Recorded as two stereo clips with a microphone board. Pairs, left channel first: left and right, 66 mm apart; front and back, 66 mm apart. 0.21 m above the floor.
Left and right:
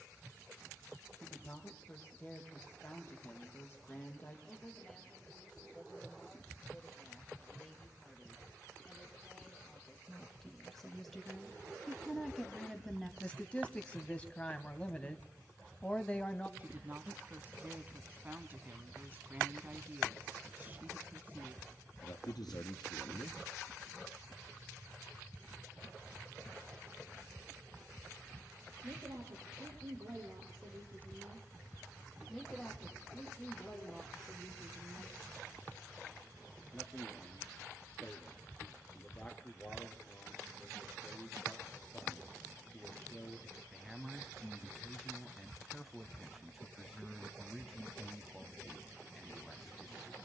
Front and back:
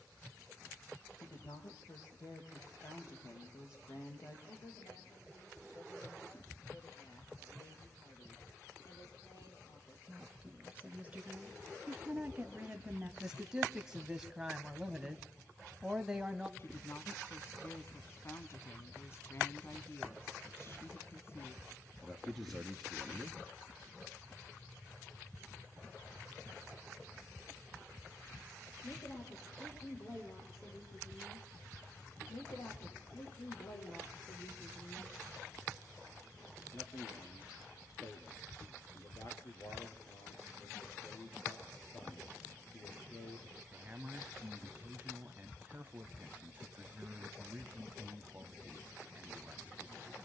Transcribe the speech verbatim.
The novice was scared to bound to him to his granddad. Said Mister Gunn, "We cannot get rid of the necklace. The statistics of this crime are limited, or they are not." The novice was scared to bound to him to his grand ideas. Dafür soll ich tun. Make it out with squeaking blood lock, said Missus Nina. Make it out with squeaking blood lock, said Missus Nina. Nothing wrong. The doctor waddled along with his very soft son to a show the hammer needs occasional and careful attention to preserve original quality and repetition.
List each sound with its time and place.
1.2 s a woman speaking: 25° left, 7 m
4.5 s a woman speaking: 15° left, 6.5 m
10.1 s a woman speaking: 175° left, 1.4 m
13.2 s a man speaking: 110° left, 1.3 m
16.6 s a woman speaking: 35° right, 1.7 m
22.0 s a man speaking: 80° left, 2.5 m
28.8 s a woman speaking: 45° right, 7 m
32.3 s a woman speaking: 5° left, 10 m
36.7 s a man speaking: 20° left, 4.5 m
43.7 s a man speaking: 170° right, 1.0 m